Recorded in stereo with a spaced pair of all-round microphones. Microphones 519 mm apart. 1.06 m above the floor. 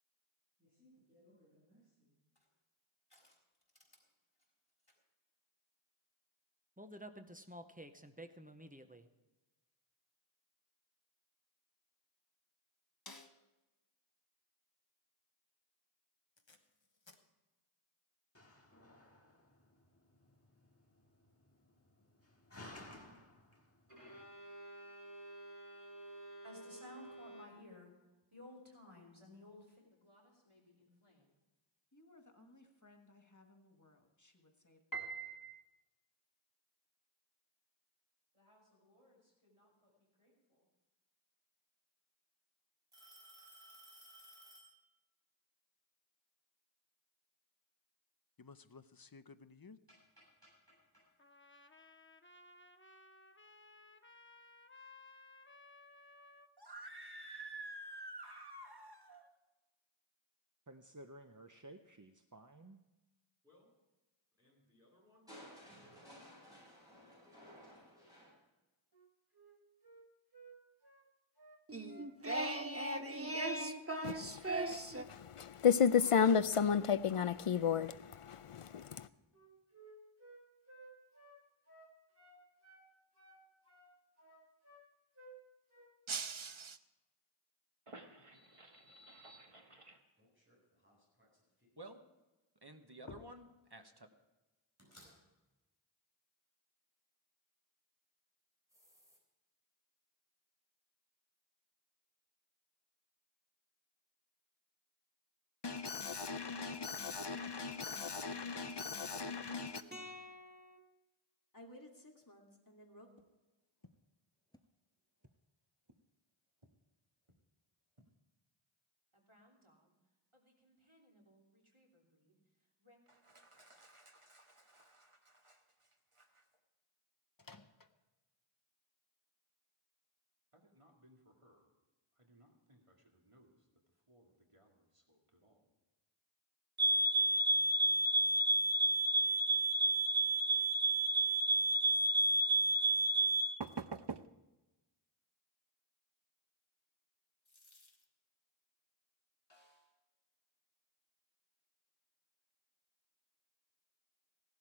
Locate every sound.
0.6 s a man speaking: 25° right (ahead or behind), 8.5 m
2.4 s crushing: 50° left (ahead or behind), 4 m
6.8 s a man speaking: 15° right (ahead or behind), 0.8 m
13.1 s a snare drum: 45° left (ahead or behind), 1.3 m
16.4 s tape being pulled: 55° left (ahead or behind), 1.2 m
18.4 s a door slam: 25° left (ahead or behind), 1.4 m
23.9 s a violin: 85° right, 7 m
26.4 s a woman speaking: 60° right (ahead or behind), 5.5 m
29.9 s a woman speaking: 70° left (ahead or behind), 3 m
31.9 s a woman speaking: 35° left (ahead or behind), 1.6 m
34.9 s a piano: 35° left (ahead or behind), 1.3 m
38.3 s a woman speaking: 85° right, 5.5 m
42.9 s a phone ringing: 75° right (ahead or behind), 4.5 m
48.4 s a man speaking: 45° left (ahead or behind), 0.6 m
49.9 s ticking: 45° right (ahead or behind), 8 m
51.2 s a trumpet: 25° left (ahead or behind), 0.7 m
56.6 s a scream: 45° right (ahead or behind), 1.6 m
60.7 s a man speaking: 35° right (ahead or behind), 0.6 m
63.4 s a man speaking: 5° right (ahead or behind), 9.5 m
65.3 s crushing: 5° right (ahead or behind), 8.5 m
68.9 s a flute: 45° right (ahead or behind), 1.3 m
71.7 s singing: 25° right (ahead or behind), 0.7 m
74.0 s typing on a keyboard: 75° left (ahead or behind), 0.6 m
79.3 s a flute: 30° right (ahead or behind), 3.5 m
86.1 s breaking glass: 65° right (ahead or behind), 0.6 m
87.9 s a squeak: 85° right, 1.2 m
90.2 s a man speaking: 20° right (ahead or behind), 9 m
91.8 s a man speaking: 50° right (ahead or behind), 1.2 m
93.1 s a thud: 35° left (ahead or behind), 0.7 m
94.8 s a door slam: 30° right (ahead or behind), 5 m
98.7 s a hiss: 5° right (ahead or behind), 3.5 m
105.6 s an alarm: 50° left (ahead or behind), 0.7 m
109.9 s a guitar: 20° right (ahead or behind), 2 m
111.5 s a woman speaking: 40° left (ahead or behind), 2.5 m
113.2 s footsteps: 60° left (ahead or behind), 2.0 m; by 118.1 s 75° right (ahead or behind), 4 m
119.1 s a woman speaking: 65° right (ahead or behind), 3.5 m
123.1 s crushing: 70° right (ahead or behind), 1.3 m
127.4 s a microwave: 40° left (ahead or behind), 0.8 m
130.5 s a man speaking: 85° right, 2 m
136.8 s a fire alarm: 20° right (ahead or behind), 1.1 m
143.6 s knocking: 55° right (ahead or behind), 0.5 m
147.4 s a dropped coin: 60° left (ahead or behind), 1.6 m
149.5 s a snare drum: 55° left (ahead or behind), 3 m